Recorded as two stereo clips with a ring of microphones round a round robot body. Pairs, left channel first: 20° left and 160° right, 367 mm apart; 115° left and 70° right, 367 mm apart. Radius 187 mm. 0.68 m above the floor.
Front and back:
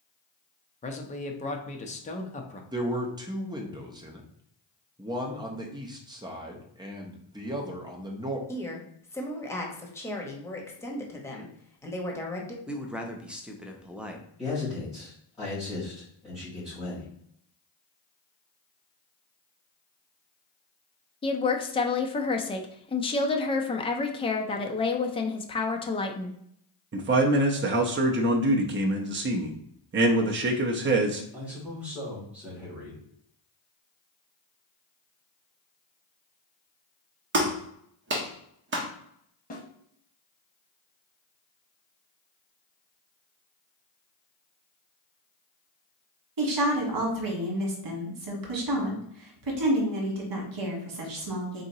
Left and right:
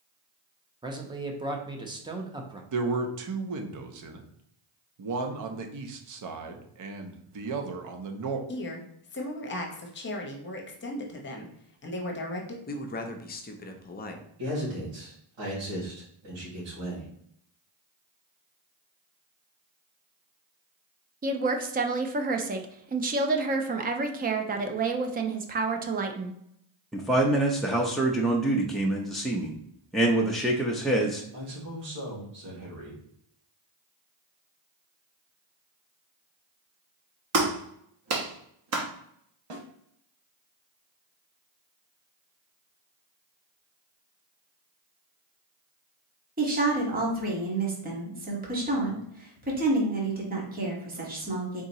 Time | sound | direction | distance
0.8 | a man speaking | 10° right | 0.6 m
2.7 | a man speaking | 80° right | 0.8 m
8.5 | a woman speaking | 100° left | 0.9 m
12.7 | a man speaking | 120° left | 0.6 m
14.4 | a man speaking | 60° right | 2.5 m
21.2 | a woman speaking | 35° right | 0.5 m
26.9 | a man speaking | 160° right | 0.5 m
31.3 | a man speaking | 70° right | 2.5 m
37.3 | a clap | 105° right | 1.1 m
39.5 | a snare drum | 45° right | 1.1 m
46.4 | a woman speaking | 130° right | 1.4 m